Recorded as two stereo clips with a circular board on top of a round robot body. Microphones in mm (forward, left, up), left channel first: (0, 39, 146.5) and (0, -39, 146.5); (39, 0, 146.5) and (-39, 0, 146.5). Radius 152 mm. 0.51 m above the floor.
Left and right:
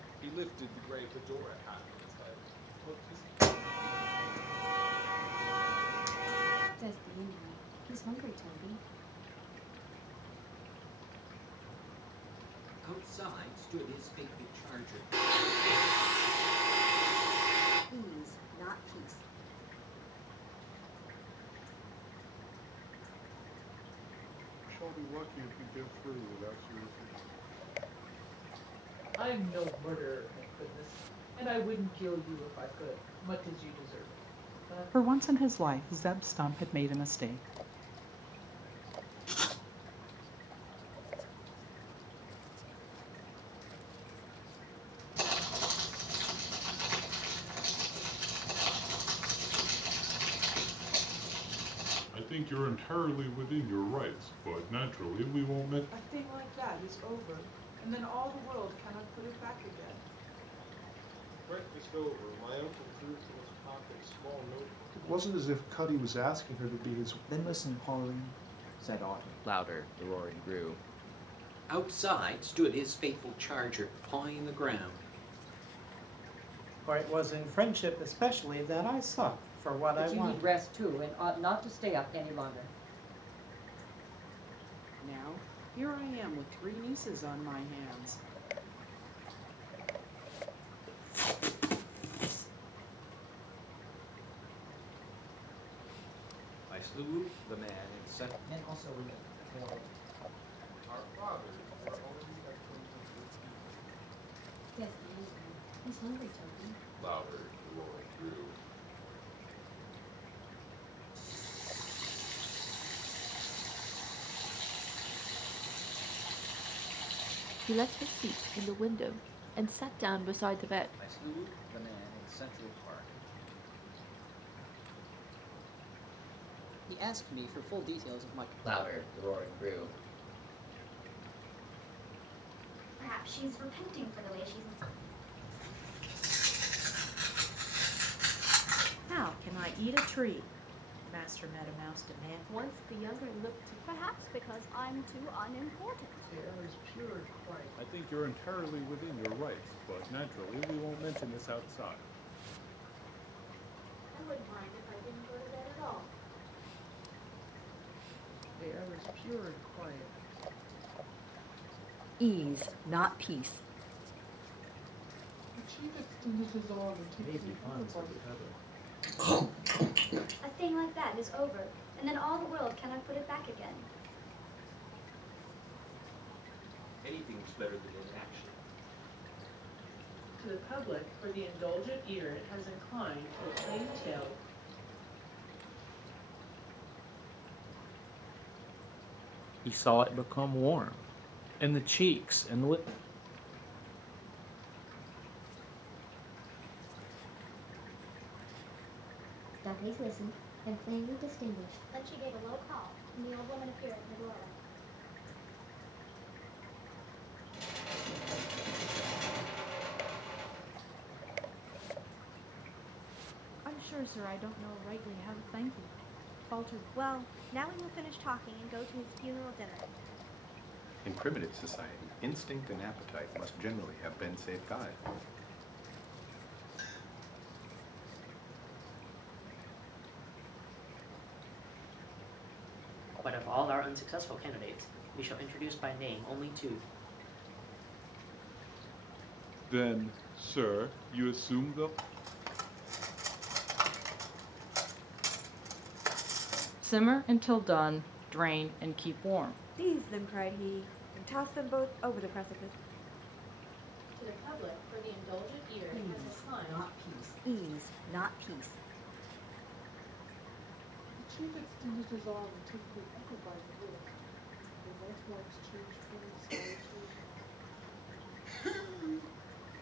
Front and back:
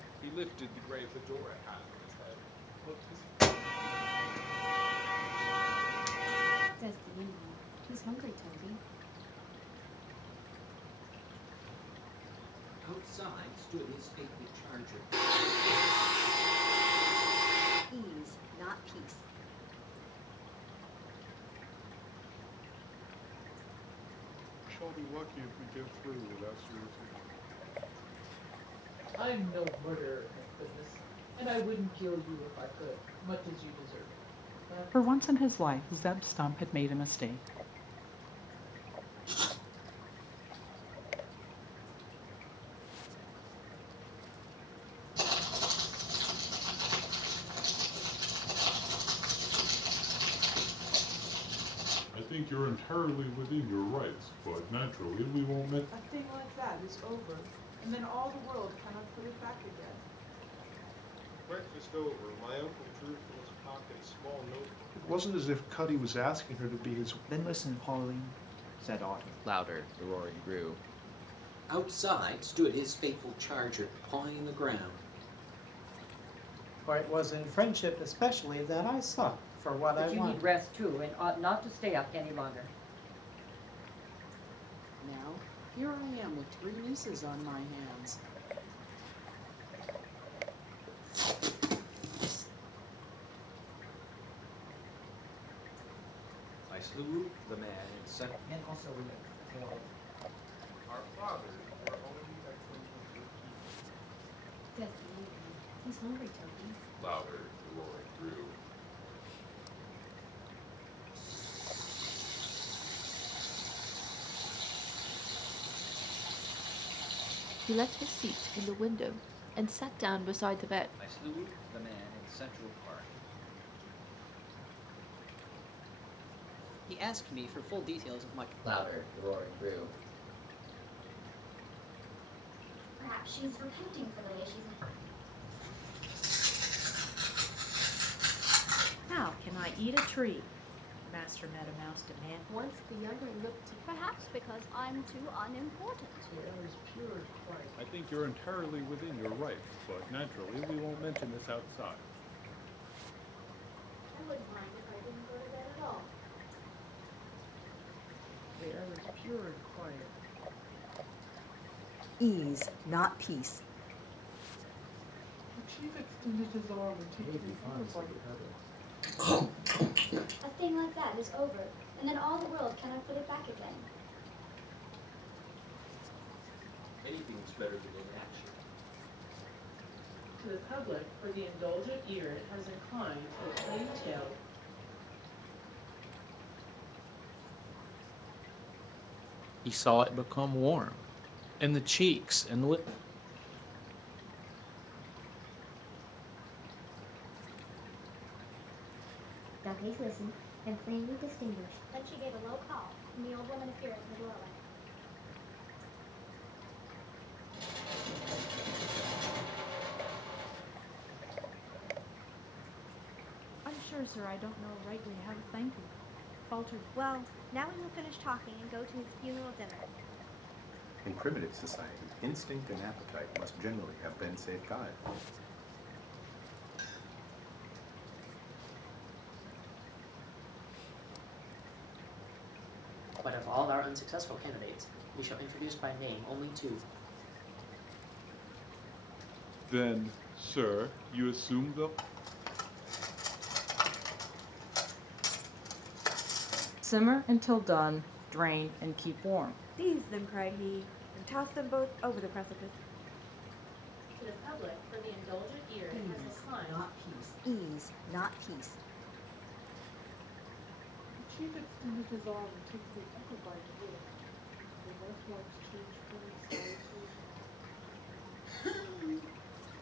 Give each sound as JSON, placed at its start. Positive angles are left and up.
{"t": 0.2, "sound": "a man speaking", "azimuth_deg": -30, "distance_m": 0.8}
{"t": 3.4, "sound": "an alarm", "azimuth_deg": -80, "distance_m": 1.3}
{"t": 6.8, "sound": "a woman speaking", "azimuth_deg": -130, "distance_m": 1.4}
{"t": 12.8, "sound": "a man speaking", "azimuth_deg": -150, "distance_m": 4.0}
{"t": 15.1, "sound": "a blender", "azimuth_deg": -145, "distance_m": 3.5}
{"t": 17.9, "sound": "a woman speaking", "azimuth_deg": 100, "distance_m": 1.5}
{"t": 24.6, "sound": "a man speaking", "azimuth_deg": -105, "distance_m": 1.3}
{"t": 29.2, "sound": "a woman speaking", "azimuth_deg": -170, "distance_m": 2.0}
{"t": 34.9, "sound": "a woman speaking", "azimuth_deg": -50, "distance_m": 0.8}
{"t": 39.3, "sound": "writing", "azimuth_deg": 170, "distance_m": 0.9}
{"t": 45.2, "sound": "crumpling", "azimuth_deg": -150, "distance_m": 4.0}
{"t": 52.1, "sound": "a man speaking", "azimuth_deg": -10, "distance_m": 1.7}
{"t": 55.9, "sound": "a woman speaking", "azimuth_deg": -140, "distance_m": 1.8}
{"t": 61.5, "sound": "a man speaking", "azimuth_deg": -90, "distance_m": 2.0}
{"t": 65.0, "sound": "a man speaking", "azimuth_deg": -95, "distance_m": 1.4}
{"t": 67.3, "sound": "a man speaking", "azimuth_deg": 75, "distance_m": 1.1}
{"t": 69.5, "sound": "a man speaking", "azimuth_deg": 120, "distance_m": 0.6}
{"t": 71.7, "sound": "a man speaking", "azimuth_deg": -160, "distance_m": 1.7}
{"t": 76.9, "sound": "a man speaking", "azimuth_deg": -35, "distance_m": 1.3}
{"t": 80.0, "sound": "a woman speaking", "azimuth_deg": -115, "distance_m": 1.4}
{"t": 85.0, "sound": "a woman speaking", "azimuth_deg": -150, "distance_m": 1.3}
{"t": 90.9, "sound": "tape being pulled", "azimuth_deg": 155, "distance_m": 0.7}
{"t": 96.7, "sound": "a man speaking", "azimuth_deg": 35, "distance_m": 1.6}
{"t": 98.5, "sound": "a man speaking", "azimuth_deg": -115, "distance_m": 3.0}
{"t": 100.9, "sound": "a man speaking", "azimuth_deg": -85, "distance_m": 2.5}
{"t": 104.8, "sound": "a woman speaking", "azimuth_deg": -115, "distance_m": 2.5}
{"t": 107.0, "sound": "a man speaking", "azimuth_deg": -75, "distance_m": 2.5}
{"t": 111.2, "sound": "a running tap", "azimuth_deg": 170, "distance_m": 3.0}
{"t": 117.7, "sound": "a woman speaking", "azimuth_deg": -125, "distance_m": 0.6}
{"t": 121.0, "sound": "a man speaking", "azimuth_deg": 75, "distance_m": 1.5}
{"t": 126.9, "sound": "a man speaking", "azimuth_deg": -100, "distance_m": 0.9}
{"t": 128.6, "sound": "a man speaking", "azimuth_deg": 175, "distance_m": 3.0}
{"t": 133.0, "sound": "a woman speaking", "azimuth_deg": -170, "distance_m": 5.5}
{"t": 134.8, "sound": "tearing paper", "azimuth_deg": -155, "distance_m": 3.0}
{"t": 139.1, "sound": "a woman speaking", "azimuth_deg": -50, "distance_m": 1.3}
{"t": 142.5, "sound": "a woman speaking", "azimuth_deg": -145, "distance_m": 1.3}
{"t": 143.9, "sound": "a woman speaking", "azimuth_deg": 60, "distance_m": 0.8}
{"t": 146.3, "sound": "a woman speaking", "azimuth_deg": -170, "distance_m": 4.0}
{"t": 147.8, "sound": "a man speaking", "azimuth_deg": 55, "distance_m": 0.7}
{"t": 154.1, "sound": "a woman speaking", "azimuth_deg": -170, "distance_m": 4.0}
{"t": 158.6, "sound": "a woman speaking", "azimuth_deg": -150, "distance_m": 1.2}
{"t": 162.2, "sound": "a woman speaking", "azimuth_deg": -30, "distance_m": 0.8}
{"t": 165.6, "sound": "a woman speaking", "azimuth_deg": -115, "distance_m": 2.0}
{"t": 167.1, "sound": "a man speaking", "azimuth_deg": 170, "distance_m": 2.0}
{"t": 169.0, "sound": "chewing", "azimuth_deg": -135, "distance_m": 2.0}
{"t": 170.4, "sound": "a woman speaking", "azimuth_deg": -165, "distance_m": 2.5}
{"t": 177.0, "sound": "a man speaking", "azimuth_deg": -160, "distance_m": 5.0}
{"t": 180.4, "sound": "a woman speaking", "azimuth_deg": 165, "distance_m": 2.5}
{"t": 183.3, "sound": "a microwave", "azimuth_deg": -40, "distance_m": 2.0}
{"t": 189.7, "sound": "a man speaking", "azimuth_deg": 95, "distance_m": 0.6}
{"t": 192.9, "sound": "a snare drum", "azimuth_deg": -145, "distance_m": 3.0}
{"t": 199.6, "sound": "a woman speaking", "azimuth_deg": -125, "distance_m": 1.1}
{"t": 201.9, "sound": "a woman speaking", "azimuth_deg": -120, "distance_m": 2.5}
{"t": 207.5, "sound": "dishes clattering", "azimuth_deg": -175, "distance_m": 2.5}
{"t": 213.7, "sound": "a woman speaking", "azimuth_deg": -45, "distance_m": 0.9}
{"t": 216.9, "sound": "a woman speaking", "azimuth_deg": -135, "distance_m": 0.8}
{"t": 221.1, "sound": "a man speaking", "azimuth_deg": 160, "distance_m": 1.4}
{"t": 225.0, "sound": "knocking", "azimuth_deg": -170, "distance_m": 3.0}
{"t": 226.8, "sound": "a clink", "azimuth_deg": -140, "distance_m": 2.5}
{"t": 233.2, "sound": "a man speaking", "azimuth_deg": -155, "distance_m": 1.7}
{"t": 239.7, "sound": "a man speaking", "azimuth_deg": -135, "distance_m": 1.0}
{"t": 242.0, "sound": "cutlery clinking", "azimuth_deg": -40, "distance_m": 1.0}
{"t": 246.8, "sound": "a woman speaking", "azimuth_deg": -155, "distance_m": 0.9}
{"t": 249.8, "sound": "a woman speaking", "azimuth_deg": 45, "distance_m": 1.1}
{"t": 254.2, "sound": "a woman speaking", "azimuth_deg": -125, "distance_m": 3.0}
{"t": 255.9, "sound": "a woman speaking", "azimuth_deg": -150, "distance_m": 4.5}
{"t": 257.4, "sound": "a woman speaking", "azimuth_deg": -35, "distance_m": 0.9}
{"t": 261.2, "sound": "a woman speaking", "azimuth_deg": -115, "distance_m": 2.5}
{"t": 266.5, "sound": "a gasp", "azimuth_deg": 5, "distance_m": 1.6}